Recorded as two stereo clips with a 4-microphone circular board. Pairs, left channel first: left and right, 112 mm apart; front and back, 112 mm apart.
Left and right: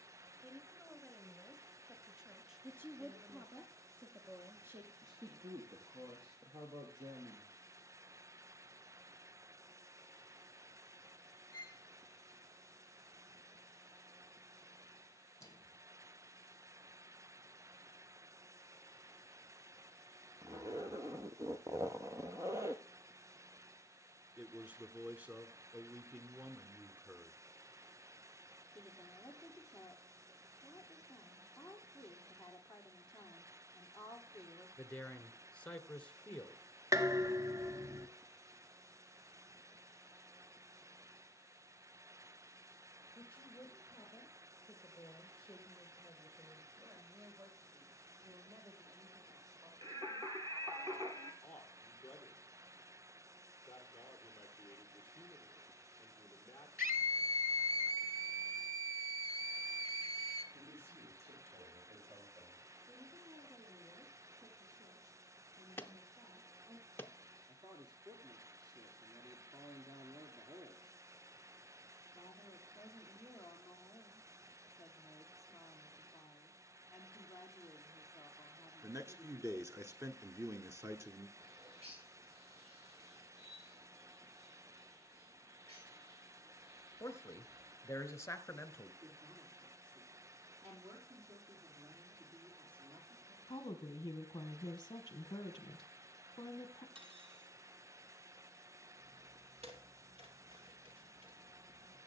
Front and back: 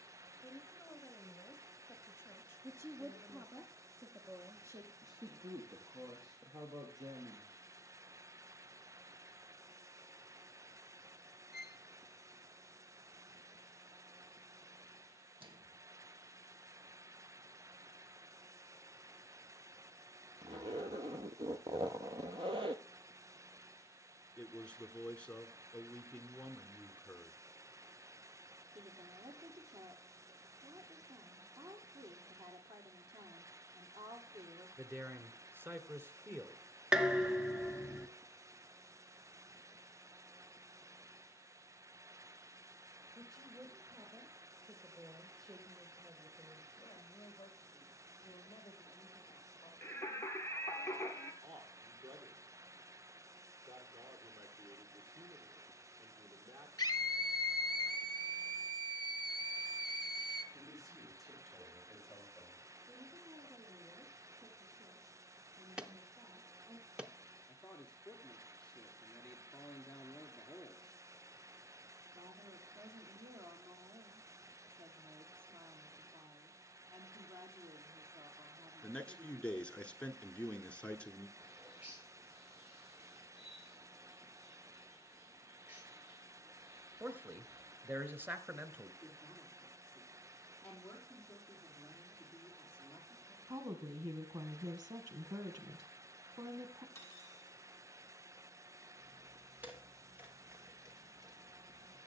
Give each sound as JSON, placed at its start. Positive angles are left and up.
{"t": 0.4, "sound": "a woman speaking", "azimuth_deg": -10, "distance_m": 1.3}
{"t": 2.6, "sound": "a woman speaking", "azimuth_deg": -135, "distance_m": 1.4}
{"t": 5.0, "sound": "a woman speaking", "azimuth_deg": -130, "distance_m": 2.5}
{"t": 11.5, "sound": "a violin", "azimuth_deg": 130, "distance_m": 1.9}
{"t": 15.4, "sound": "a microwave", "azimuth_deg": 145, "distance_m": 3.0}
{"t": 20.4, "sound": "a zipper", "azimuth_deg": -150, "distance_m": 1.0}
{"t": 24.4, "sound": "a man speaking", "azimuth_deg": -50, "distance_m": 1.1}
{"t": 28.8, "sound": "a woman speaking", "azimuth_deg": 175, "distance_m": 3.0}
{"t": 34.8, "sound": "a man speaking", "azimuth_deg": 155, "distance_m": 1.3}
{"t": 36.9, "sound": "dishes clattering", "azimuth_deg": -105, "distance_m": 1.1}
{"t": 43.1, "sound": "a woman speaking", "azimuth_deg": 150, "distance_m": 2.0}
{"t": 46.8, "sound": "a woman speaking", "azimuth_deg": -55, "distance_m": 4.0}
{"t": 49.8, "sound": "singing", "azimuth_deg": -65, "distance_m": 2.0}
{"t": 51.4, "sound": "a man speaking", "azimuth_deg": 165, "distance_m": 2.5}
{"t": 56.8, "sound": "a scream", "azimuth_deg": -35, "distance_m": 2.0}
{"t": 60.5, "sound": "a man speaking", "azimuth_deg": -90, "distance_m": 8.0}
{"t": 62.9, "sound": "a woman speaking", "azimuth_deg": -130, "distance_m": 3.5}
{"t": 65.8, "sound": "an alarm", "azimuth_deg": 115, "distance_m": 0.8}
{"t": 67.5, "sound": "a man speaking", "azimuth_deg": -80, "distance_m": 1.7}
{"t": 72.1, "sound": "a woman speaking", "azimuth_deg": 180, "distance_m": 3.0}
{"t": 78.8, "sound": "a man speaking", "azimuth_deg": -65, "distance_m": 1.1}
{"t": 81.4, "sound": "a bird", "azimuth_deg": -100, "distance_m": 6.0}
{"t": 87.0, "sound": "a man speaking", "azimuth_deg": 125, "distance_m": 1.2}
{"t": 89.0, "sound": "a woman speaking", "azimuth_deg": -75, "distance_m": 4.5}
{"t": 93.5, "sound": "a woman speaking", "azimuth_deg": 135, "distance_m": 2.5}
{"t": 97.0, "sound": "cutlery clinking", "azimuth_deg": -65, "distance_m": 2.5}
{"t": 99.0, "sound": "footsteps", "azimuth_deg": -100, "distance_m": 3.5}